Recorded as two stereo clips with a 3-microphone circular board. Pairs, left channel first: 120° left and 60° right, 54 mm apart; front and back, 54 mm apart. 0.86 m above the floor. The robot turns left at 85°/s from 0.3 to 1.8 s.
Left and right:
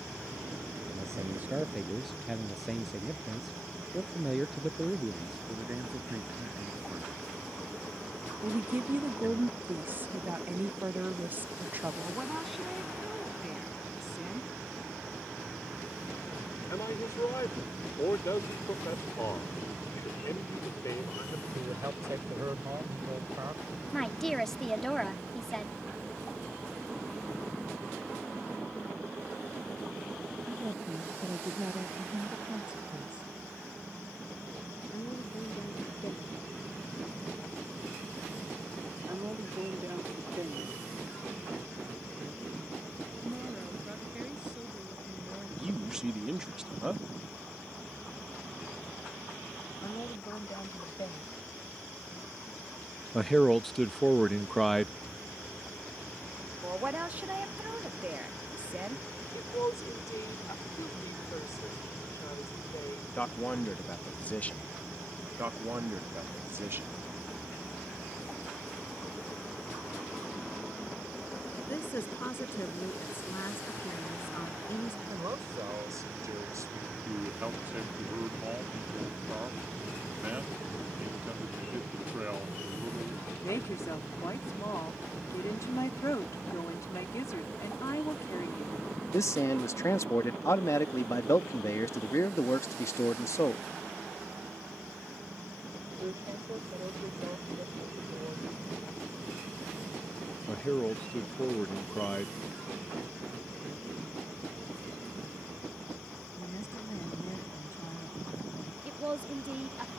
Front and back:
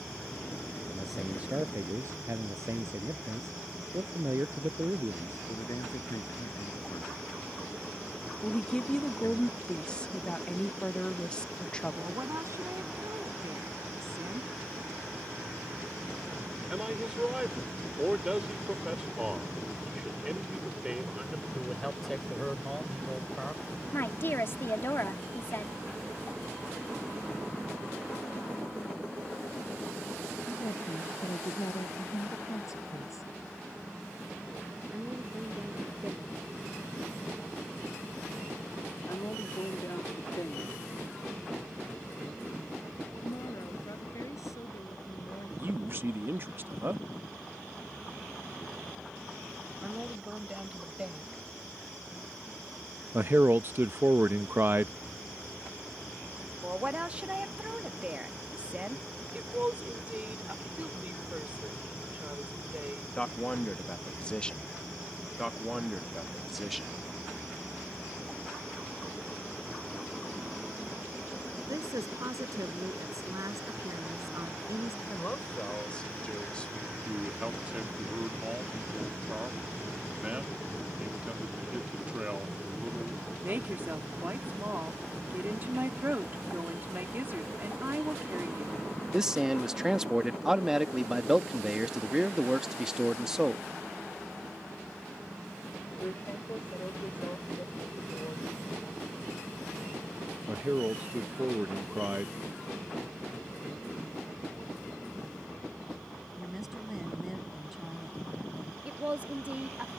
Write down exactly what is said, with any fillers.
And the same star figures, having the same significance, were familiar to the Peruvians. Will we give you the golden fleece without any further risk or trouble? What else should I do here, Sam? Am I his rival, or does he profess harm? Should any be the fame I have to help take the herd home from Old Park? My dearest Theodora, he said. I love you, but I did not apprehend the consequence. I'm only going down to the thing. I'm only going down to the thing. Tomorrow, got very sober-looking. You see the interest, huh? I'm only going down to the bank. A herald stood forward and cried, "Well, what else should I have thrown it there?" He said. It was indeed a filthy person, Charles Day. Doc wondered about the position. Doc wondered about the position. This is positively its last appearance on East Hello, fellas. Jerry Smith, who helped take the herd home from Old Park. Man, he attempted to hit the trail. Make yourself quite small. Get into my throat, go into my gizzard, and I will carry you. This sand was transported automatically by belt conveyors to the rear of the works to be stored and sold. A herald stood forward and cried, "Mister Lin lived in China." It was indeed a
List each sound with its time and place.
0.9 s a man speaking: 75° right; by 5.4 s 150° right
5.5 s a man speaking: 5° right
8.4 s a woman speaking: 60° right
11.9 s a woman speaking: 150° right
16.7 s a man speaking: 105° left
21.5 s a man speaking: 85° right
23.9 s a woman speaking: 40° left
30.4 s a woman speaking: 10° left
34.9 s a woman speaking: 125° left
39.1 s a woman speaking: 25° right
43.2 s a woman speaking: 15° left
45.6 s a man speaking: 135° right
49.8 s a woman speaking: 105° left
53.1 s a man speaking: 155° right
56.6 s a woman speaking: 115° right
59.3 s a woman speaking: 120° left
63.1 s a man speaking: 65° left
65.4 s a man speaking: 90° right
71.7 s a woman speaking: 170° left
75.0 s a man speaking: 70° right
77.0 s a man speaking: 115° right
83.4 s a woman speaking: 130° left
89.1 s a man speaking: 100° left
96.0 s a woman speaking: 50° right
100.5 s a man speaking: 160° left
106.4 s a woman speaking: 95° left
108.8 s a woman speaking: 120° right